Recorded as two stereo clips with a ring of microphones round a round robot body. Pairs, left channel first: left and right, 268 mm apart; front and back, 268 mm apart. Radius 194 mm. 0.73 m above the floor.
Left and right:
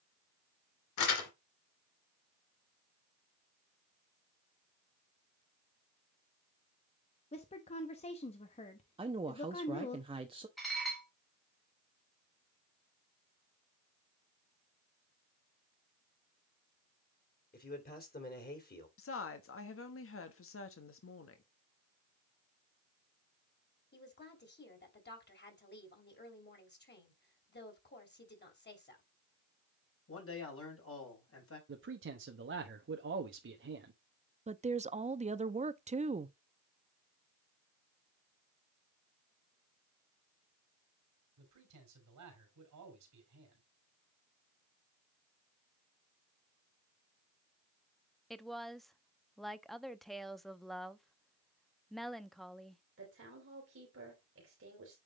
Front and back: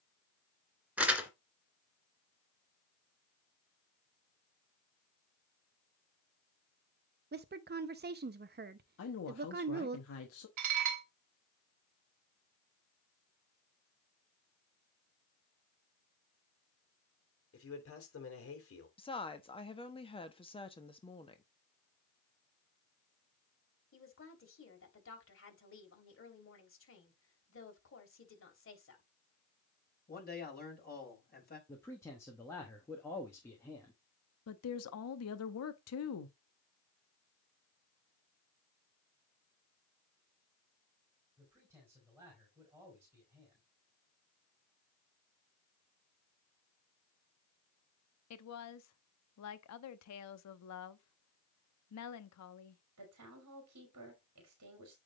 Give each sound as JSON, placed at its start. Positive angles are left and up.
{"t": 1.0, "sound": "crumpling", "azimuth_deg": 95, "distance_m": 2.0}
{"t": 7.3, "sound": "a woman speaking", "azimuth_deg": 145, "distance_m": 0.7}
{"t": 9.0, "sound": "a woman speaking", "azimuth_deg": -20, "distance_m": 1.0}
{"t": 10.6, "sound": "dishes clattering", "azimuth_deg": 180, "distance_m": 1.1}
{"t": 17.5, "sound": "a man speaking", "azimuth_deg": 35, "distance_m": 3.0}
{"t": 19.0, "sound": "a woman speaking", "azimuth_deg": 70, "distance_m": 1.2}
{"t": 23.9, "sound": "a woman speaking", "azimuth_deg": 40, "distance_m": 3.5}
{"t": 30.1, "sound": "a man speaking", "azimuth_deg": 55, "distance_m": 4.0}
{"t": 31.7, "sound": "a man speaking", "azimuth_deg": -80, "distance_m": 1.1}
{"t": 34.5, "sound": "a woman speaking", "azimuth_deg": -25, "distance_m": 0.8}
{"t": 41.4, "sound": "a man speaking", "azimuth_deg": -100, "distance_m": 4.0}
{"t": 48.3, "sound": "a woman speaking", "azimuth_deg": 0, "distance_m": 0.9}
{"t": 53.0, "sound": "a woman speaking", "azimuth_deg": -145, "distance_m": 3.0}